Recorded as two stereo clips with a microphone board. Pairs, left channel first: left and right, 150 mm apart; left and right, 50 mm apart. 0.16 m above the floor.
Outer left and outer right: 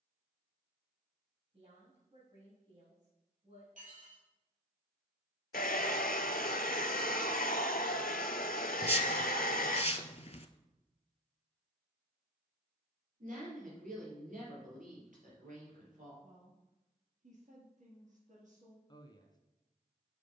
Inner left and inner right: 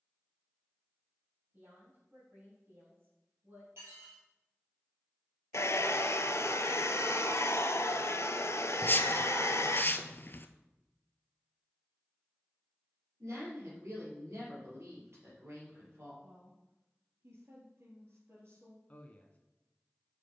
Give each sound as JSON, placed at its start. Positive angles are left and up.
{"t": 1.5, "sound": "a woman speaking", "side_deg": -40, "distance_m": 4.5}
{"t": 3.8, "sound": "dishes clattering", "side_deg": -65, "distance_m": 3.0}
{"t": 5.5, "sound": "a hair dryer", "side_deg": 80, "distance_m": 0.6}
{"t": 8.8, "sound": "a whoosh", "side_deg": 45, "distance_m": 0.5}
{"t": 13.2, "sound": "a woman speaking", "side_deg": -65, "distance_m": 4.5}
{"t": 16.2, "sound": "a woman speaking", "side_deg": -55, "distance_m": 3.5}
{"t": 18.9, "sound": "a man speaking", "side_deg": 30, "distance_m": 1.3}